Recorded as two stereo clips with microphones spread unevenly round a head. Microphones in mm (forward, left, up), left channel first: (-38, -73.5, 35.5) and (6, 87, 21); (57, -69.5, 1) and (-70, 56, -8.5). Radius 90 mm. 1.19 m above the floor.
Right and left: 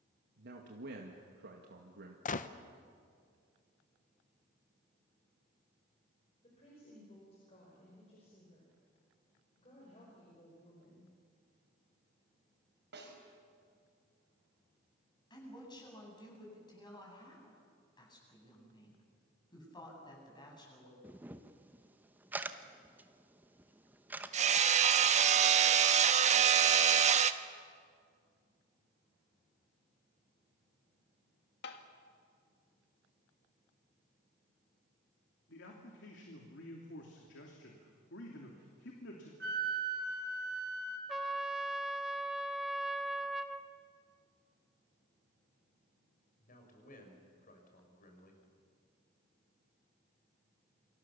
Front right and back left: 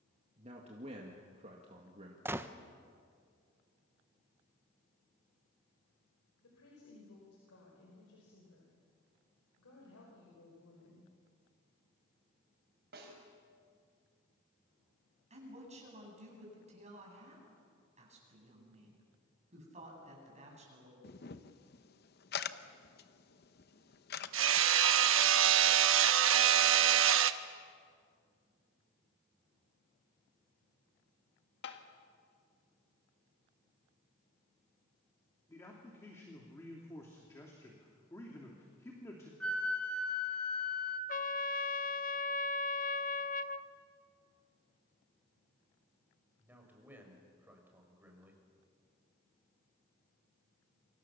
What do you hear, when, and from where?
0.4 s a man speaking: 80° left, 2 m
2.2 s a gunshot: 150° right, 1.0 m
6.4 s a woman speaking: 50° right, 5 m
12.9 s a snare drum: 95° left, 5.5 m
15.3 s a woman speaking: 170° right, 8.5 m
21.0 s a camera shutter: 5° right, 1.0 m
24.3 s hammering: 125° left, 0.9 m
31.6 s tapping: 75° right, 2.0 m
35.5 s a man speaking: 120° right, 3 m
39.4 s a flute: 40° left, 2.5 m
41.1 s a trumpet: 15° right, 0.7 m
46.4 s a man speaking: 145° right, 5.5 m